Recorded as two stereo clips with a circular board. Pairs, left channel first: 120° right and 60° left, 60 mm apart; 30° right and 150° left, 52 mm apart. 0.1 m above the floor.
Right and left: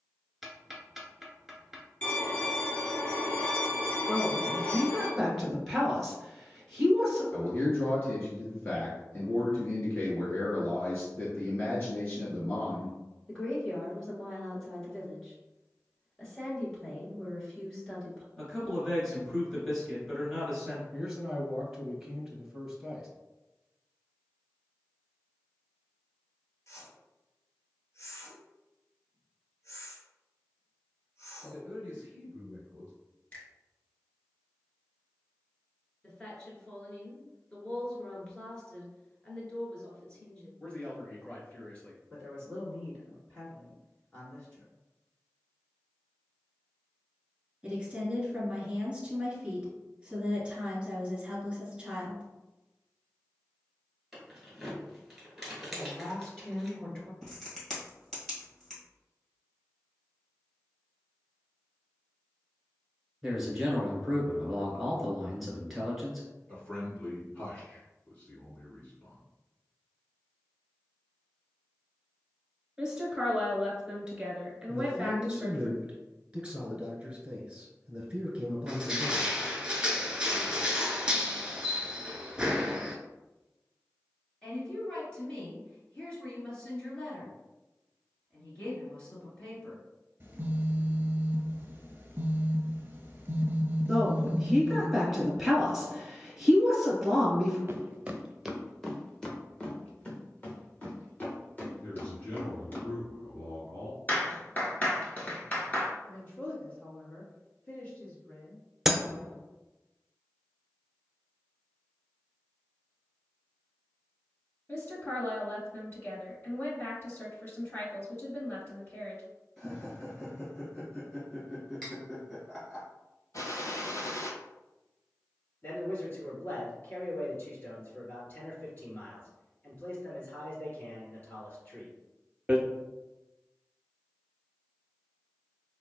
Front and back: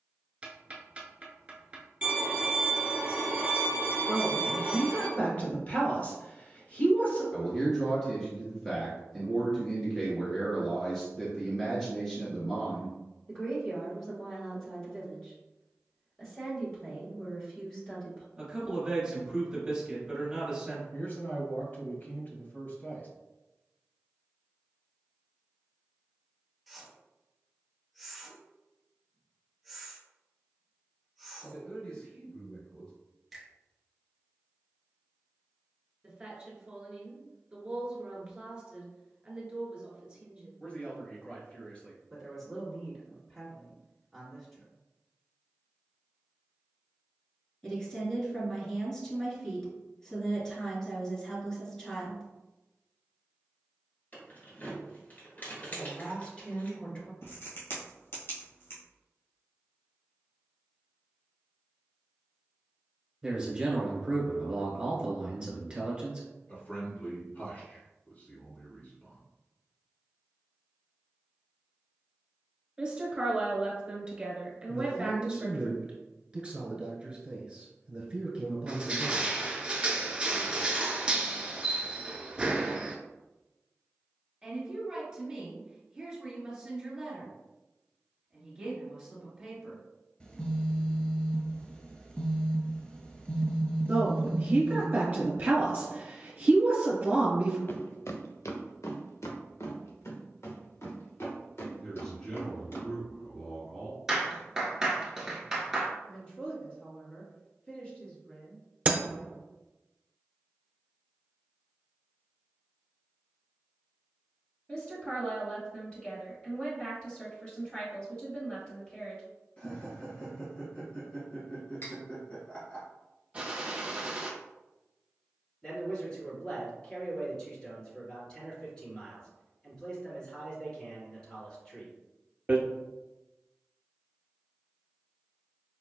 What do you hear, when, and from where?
0.4 s ticking: 145° left, 0.7 m
2.0 s a violin: 160° right, 2.0 m
4.1 s a woman speaking: 35° right, 1.2 m
7.3 s a man speaking: 100° right, 1.2 m
13.3 s a woman speaking: 70° right, 1.3 m
18.4 s a man speaking: 170° left, 1.6 m
20.9 s a man speaking: 25° right, 1.4 m
26.7 s a whoosh: 120° right, 0.7 m
31.4 s a man speaking: 60° right, 1.9 m
33.3 s a finger snap: 120° right, 1.1 m
36.0 s a woman speaking: 175° right, 1.1 m
40.6 s a man speaking: 75° right, 1.4 m
42.1 s a man speaking: 115° right, 1.7 m
47.6 s a woman speaking: 25° left, 1.2 m
54.1 s keys jangling: 30° right, 1.3 m
55.7 s a woman speaking: 65° right, 1.4 m
57.2 s a crack: 40° right, 1.8 m
63.2 s a man speaking: 145° left, 1.2 m
66.5 s a man speaking: 70° right, 1.7 m
72.8 s a woman speaking: 115° left, 1.1 m
74.7 s a man speaking: 105° left, 1.1 m
78.7 s crushing: 115° left, 0.6 m
84.4 s a woman speaking: 160° right, 1.7 m
90.2 s a phone buzzing: 30° left, 0.7 m
93.9 s a woman speaking: 140° left, 1.2 m
97.7 s footsteps: 10° left, 0.6 m; by 102.8 s 60° right, 3 m
101.8 s a man speaking: 85° right, 1.6 m
104.1 s a clap: 135° right, 1.2 m
106.1 s a woman speaking: 80° right, 1.4 m
108.8 s breaking glass: 135° left, 0.9 m
114.7 s a woman speaking: 95° right, 1.9 m
119.6 s laughter: 40° right, 1.5 m
121.8 s cutlery clinking: 35° right, 1.3 m
123.3 s a gunshot: 145° right, 0.7 m
125.6 s a man speaking: 90° right, 1.8 m
132.5 s hammering: 120° left, 0.5 m